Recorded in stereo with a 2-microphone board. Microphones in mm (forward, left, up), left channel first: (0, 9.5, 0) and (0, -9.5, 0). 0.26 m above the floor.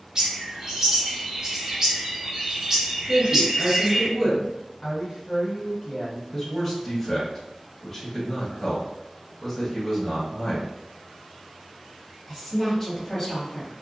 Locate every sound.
0.1 s a bird: 30° right (ahead or behind), 0.8 m
3.1 s a woman speaking: 20° right (ahead or behind), 1.5 m
4.8 s a woman speaking: 35° left (ahead or behind), 1.9 m
6.3 s a man speaking: 5° left (ahead or behind), 1.0 m
12.3 s a woman speaking: 25° left (ahead or behind), 1.7 m